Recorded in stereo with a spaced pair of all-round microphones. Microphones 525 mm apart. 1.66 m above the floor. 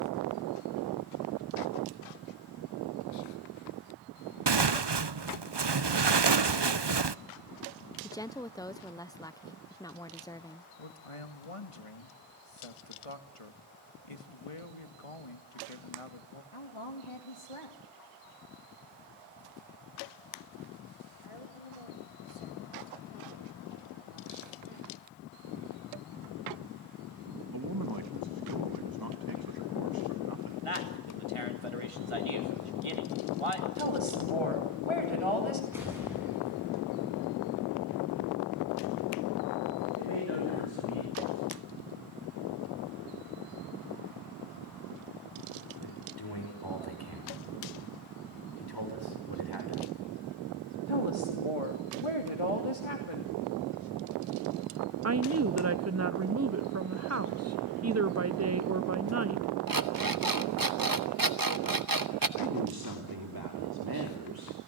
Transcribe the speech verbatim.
Be gentle with those who are less lucky, if not more deserving. What I am wondering, says the doctor, is where we're going to get another book. How long had he slept? A woman like Missus Gilroy does not take such a course for nothing. That was the Terran Federation's idea from the beginning. Why? Tell us more. Where did all this... I knew that I could not remove it from the house, either by day or by night. I knew something about his manners.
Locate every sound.
4.5 s tearing paper: 50° right (ahead or behind), 0.7 m
8.0 s a woman speaking: 5° left (ahead or behind), 0.6 m
10.8 s a man speaking: 75° left (ahead or behind), 2.5 m
16.5 s a woman speaking: 65° left (ahead or behind), 3 m
21.2 s a woman speaking: 85° left, 5 m
27.5 s a man speaking: 40° right (ahead or behind), 2.0 m
30.6 s a man speaking: 70° right (ahead or behind), 4 m
33.8 s a woman speaking: 60° left (ahead or behind), 9 m
35.7 s an explosion: 5° right (ahead or behind), 9.5 m
40.0 s a man speaking: 55° left (ahead or behind), 8.5 m
45.8 s a man speaking: 45° left (ahead or behind), 7.5 m
50.9 s a woman speaking: 75° left (ahead or behind), 3.5 m
55.0 s a woman speaking: 30° right (ahead or behind), 0.6 m
59.7 s an alarm clock: 40° right (ahead or behind), 1.2 m
62.4 s a woman speaking: 40° right (ahead or behind), 3.5 m